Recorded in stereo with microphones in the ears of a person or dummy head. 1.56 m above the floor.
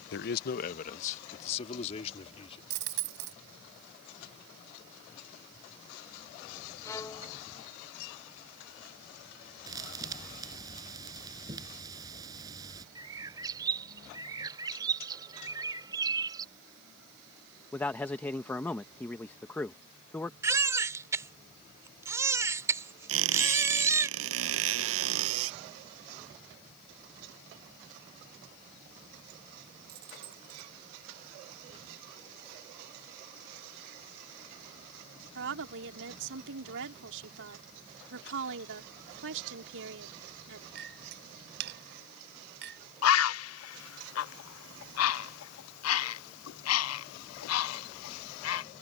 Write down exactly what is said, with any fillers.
There is no evidence that the civilization of Egypt Without hesitating for a moment, he released the crew, who were Probably it meant something dreadful, she thought, recalling the question period.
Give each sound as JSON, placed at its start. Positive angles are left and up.
{"t": 0.1, "sound": "a man speaking", "side_deg": 65}
{"t": 2.7, "sound": "a dropped coin", "side_deg": -55}
{"t": 6.8, "sound": "a violin", "side_deg": 20}
{"t": 9.7, "sound": "a thud", "side_deg": -20}
{"t": 12.9, "sound": "a bird", "side_deg": -20}
{"t": 17.7, "sound": "a man speaking", "side_deg": 10}
{"t": 20.4, "sound": "a baby crying", "side_deg": -15}
{"t": 23.1, "sound": "a squeak", "side_deg": -80}
{"t": 29.9, "sound": "a dropped coin", "side_deg": -50}
{"t": 35.4, "sound": "a woman speaking", "side_deg": -70}
{"t": 40.8, "sound": "a clink", "side_deg": -60}
{"t": 43.0, "sound": "a bird", "side_deg": 85}